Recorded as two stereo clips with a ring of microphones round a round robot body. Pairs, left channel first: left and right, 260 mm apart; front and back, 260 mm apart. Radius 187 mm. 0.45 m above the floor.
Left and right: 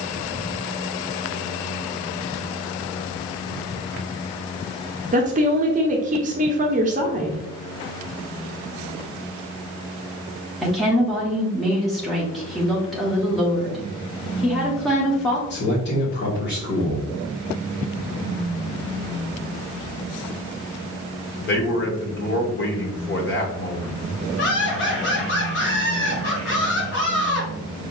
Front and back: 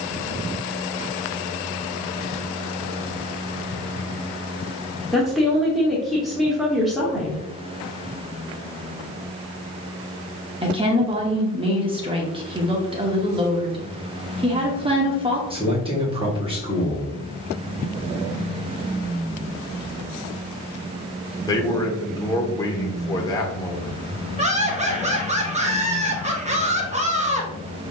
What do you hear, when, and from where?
5.1 s a woman speaking: 90° right, 0.8 m
10.6 s a woman speaking: straight behind, 0.9 m
15.5 s a man speaking: 120° left, 1.7 m
21.5 s a man speaking: 70° left, 1.1 m
24.4 s laughter: 120° left, 1.6 m